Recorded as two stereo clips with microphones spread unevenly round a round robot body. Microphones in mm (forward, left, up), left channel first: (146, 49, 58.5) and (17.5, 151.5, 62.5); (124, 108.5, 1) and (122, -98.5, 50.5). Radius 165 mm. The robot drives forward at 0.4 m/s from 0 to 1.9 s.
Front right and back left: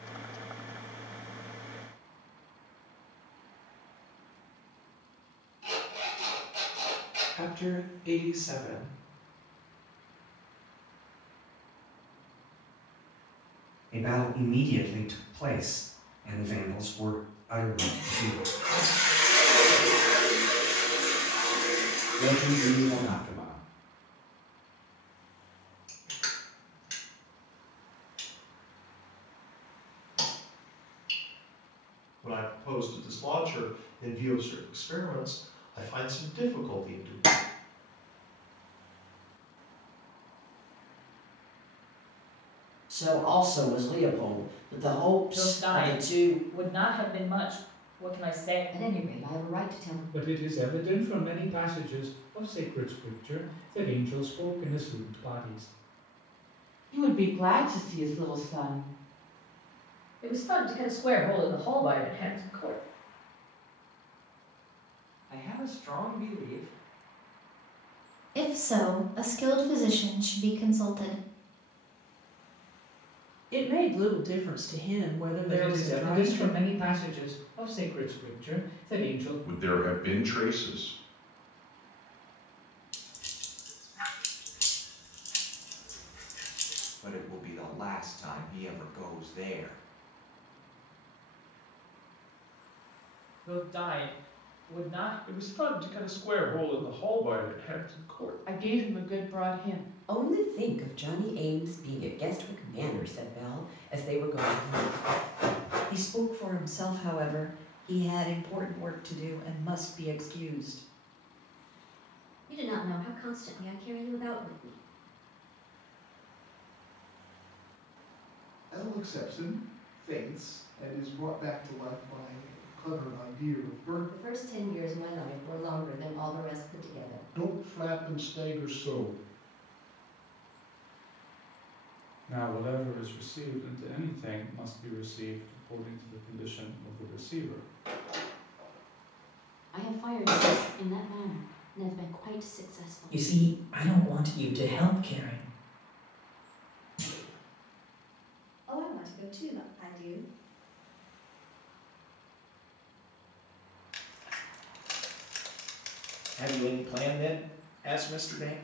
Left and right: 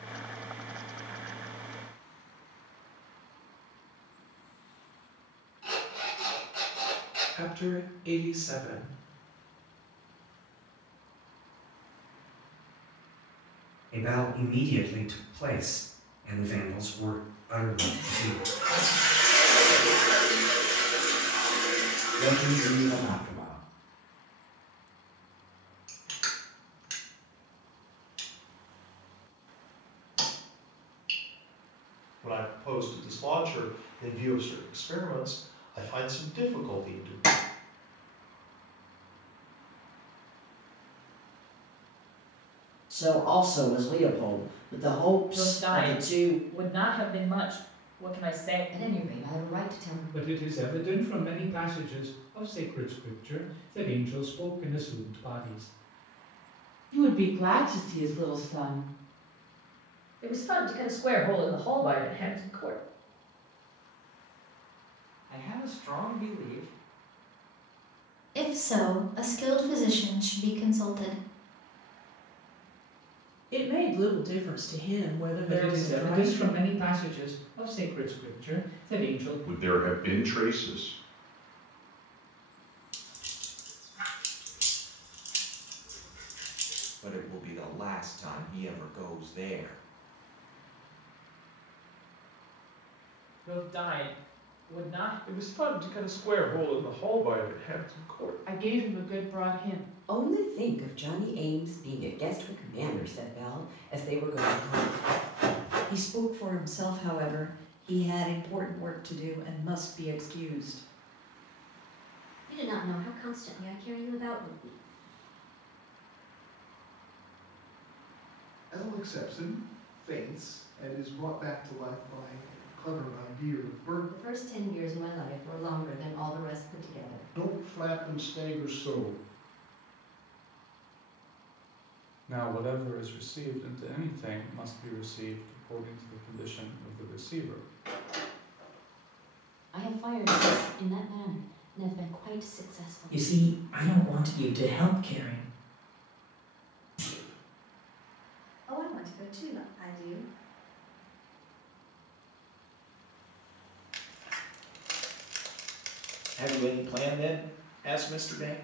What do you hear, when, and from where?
5.6 s an alarm clock: 165° right, 0.9 m
7.3 s a woman speaking: 75° right, 1.4 m
13.9 s a man speaking: 120° right, 1.9 m
17.8 s a toilet flushing: 145° right, 2.0 m
22.2 s a man speaking: 70° right, 1.3 m
25.9 s crushing: 125° right, 0.8 m
32.2 s a man speaking: 45° right, 1.4 m
37.2 s tapping: 120° left, 0.9 m
42.9 s a man speaking: 165° left, 1.2 m
45.4 s a man speaking: 165° right, 1.2 m
48.7 s a woman speaking: 55° right, 1.3 m
50.1 s a man speaking: 155° left, 1.8 m
56.9 s a woman speaking: 105° right, 1.2 m
60.2 s a woman speaking: 70° right, 1.0 m
65.3 s a man speaking: 70° right, 1.5 m
68.3 s a woman speaking: 145° right, 1.0 m
73.5 s a woman speaking: straight behind, 1.0 m
75.5 s a man speaking: 100° right, 1.5 m
79.5 s a man speaking: 65° right, 1.1 m
82.9 s a rattle: 10° left, 0.7 m
87.0 s a man speaking: 45° right, 0.9 m
93.5 s a man speaking: 140° right, 0.9 m
95.3 s a woman speaking: 55° right, 1.0 m
98.5 s a woman speaking: 85° right, 1.2 m
100.1 s a woman speaking: 140° right, 0.9 m
104.4 s running footsteps: 90° right, 1.0 m; by 105.8 s 115° right, 1.7 m
105.9 s a woman speaking: 95° right, 1.0 m
112.5 s a woman speaking: 90° right, 1.0 m
118.7 s a man speaking: 170° right, 1.8 m
124.1 s a woman speaking: 170° right, 1.9 m
127.3 s a man speaking: 160° right, 1.2 m
132.3 s a man speaking: 50° right, 1.1 m
137.8 s a door slam: 155° right, 1.0 m
139.7 s a woman speaking: 15° right, 1.0 m
143.1 s a man speaking: 140° right, 1.8 m
147.0 s a clunk: 140° right, 0.7 m
148.7 s a woman speaking: 170° right, 1.8 m
153.9 s a crack: 30° right, 0.6 m
156.4 s a man speaking: 70° right, 0.9 m